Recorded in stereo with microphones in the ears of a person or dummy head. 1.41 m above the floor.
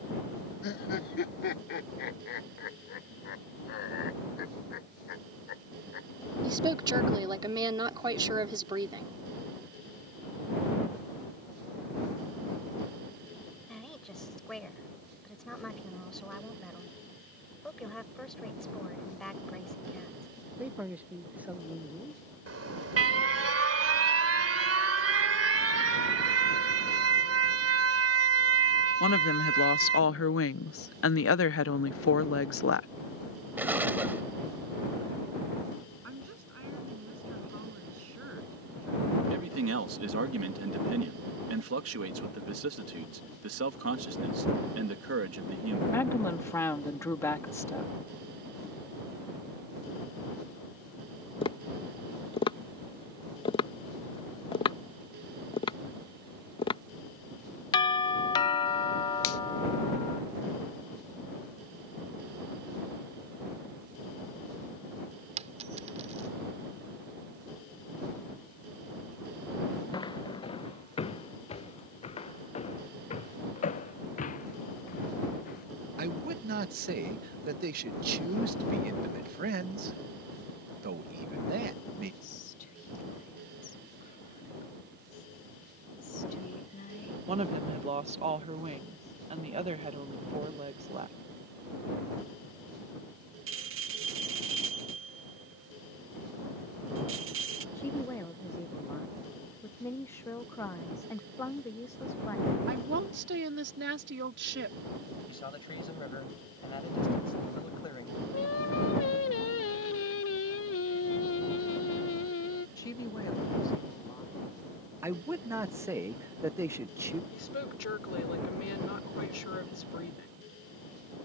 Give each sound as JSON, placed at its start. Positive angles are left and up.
{"t": 0.6, "sound": "laughter", "side_deg": 55}
{"t": 6.4, "sound": "a woman speaking", "side_deg": -30}
{"t": 13.7, "sound": "a woman speaking", "side_deg": 10}
{"t": 20.6, "sound": "a man speaking", "side_deg": 0}
{"t": 22.5, "sound": "an alarm", "side_deg": -70}
{"t": 29.0, "sound": "a woman speaking", "side_deg": 70}
{"t": 33.6, "sound": "an explosion", "side_deg": -15}
{"t": 36.0, "sound": "a woman speaking", "side_deg": -75}
{"t": 39.3, "sound": "a man speaking", "side_deg": -75}
{"t": 45.9, "sound": "a woman speaking", "side_deg": 20}
{"t": 51.4, "sound": "tapping", "side_deg": 35}
{"t": 57.7, "sound": "a doorbell", "side_deg": 20}
{"t": 59.2, "sound": "a finger snap", "side_deg": 75}
{"t": 65.4, "sound": "a dropped coin", "side_deg": -45}
{"t": 69.9, "sound": "footsteps", "side_deg": 30}
{"t": 76.0, "sound": "a man speaking", "side_deg": -60}
{"t": 82.2, "sound": "whispering", "side_deg": 50}
{"t": 87.3, "sound": "a woman speaking", "side_deg": -25}
{"t": 93.5, "sound": "a bell", "side_deg": -70}
{"t": 97.8, "sound": "a woman speaking", "side_deg": 20}
{"t": 102.7, "sound": "a woman speaking", "side_deg": -75}
{"t": 105.3, "sound": "a man speaking", "side_deg": 30}
{"t": 108.3, "sound": "singing", "side_deg": 75}
{"t": 112.8, "sound": "a woman speaking", "side_deg": 25}
{"t": 115.0, "sound": "a man speaking", "side_deg": -10}
{"t": 117.3, "sound": "a woman speaking", "side_deg": 80}